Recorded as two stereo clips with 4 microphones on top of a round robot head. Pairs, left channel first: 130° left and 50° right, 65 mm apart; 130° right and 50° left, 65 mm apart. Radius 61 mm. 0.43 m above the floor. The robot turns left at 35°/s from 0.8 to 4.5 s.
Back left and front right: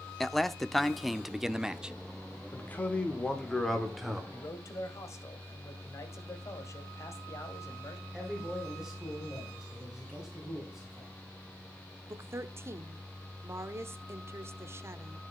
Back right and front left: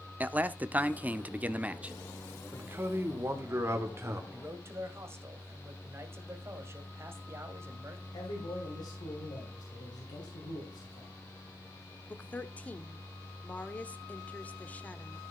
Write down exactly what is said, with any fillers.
At last the time came to begin the match. And Cuddy wanted her out of town. He rode to their hostel, and with the Knights of their fellowship, passed the hours in mirth. Every boy in this school knows it was against the rules. Book thirteen, Marius Enters the Shadow.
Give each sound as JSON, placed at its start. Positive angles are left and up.
{"t": 0.2, "sound": "a man speaking", "azimuth_deg": 50, "distance_m": 0.8}
{"t": 2.5, "sound": "a man speaking", "azimuth_deg": 90, "distance_m": 1.6}
{"t": 4.3, "sound": "a man speaking", "azimuth_deg": 100, "distance_m": 2.0}
{"t": 8.1, "sound": "a man speaking", "azimuth_deg": -130, "distance_m": 4.5}
{"t": 12.1, "sound": "a woman speaking", "azimuth_deg": -75, "distance_m": 1.1}